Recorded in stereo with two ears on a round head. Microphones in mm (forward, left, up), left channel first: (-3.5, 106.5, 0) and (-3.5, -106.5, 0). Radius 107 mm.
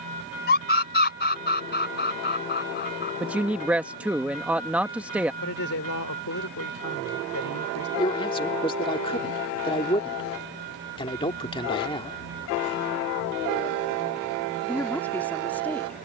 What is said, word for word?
But you need rest too, and ought not to stay up. But it is a law of political economy that you... Your answer was that I couldn't, that I wouldn't. And I don't pretend I am. There must be some mistake.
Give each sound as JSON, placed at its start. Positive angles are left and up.
{"t": 0.5, "sound": "a scream", "side_deg": 45}
{"t": 3.2, "sound": "a woman speaking", "side_deg": -5}
{"t": 5.4, "sound": "a man speaking", "side_deg": 65}
{"t": 8.0, "sound": "a man speaking", "side_deg": 20}
{"t": 14.6, "sound": "a woman speaking", "side_deg": 10}